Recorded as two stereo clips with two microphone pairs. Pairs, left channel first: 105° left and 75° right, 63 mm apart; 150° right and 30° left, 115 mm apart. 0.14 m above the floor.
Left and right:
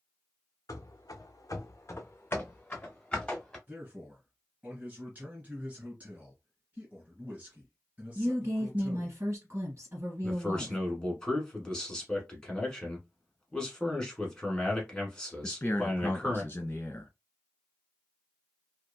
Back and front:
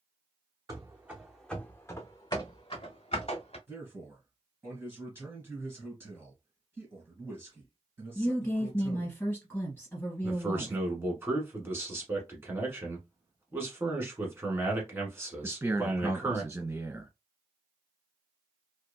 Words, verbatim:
Therefore, on his return to his hotel, he ordered whiskey. And a you gave me my first glimpse of a real The first life. notable proof of the suspected connection was furnished with dramatic emphasis by an occurrence in the air.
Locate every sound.
0.7 s running footsteps: 90° left, 0.7 m; by 3.6 s 175° right, 1.2 m
3.7 s a man speaking: 30° right, 1.9 m
8.2 s a woman speaking: 90° right, 2 m
10.2 s a man speaking: 55° left, 1.1 m
15.4 s a man speaking: 90° left, 1.9 m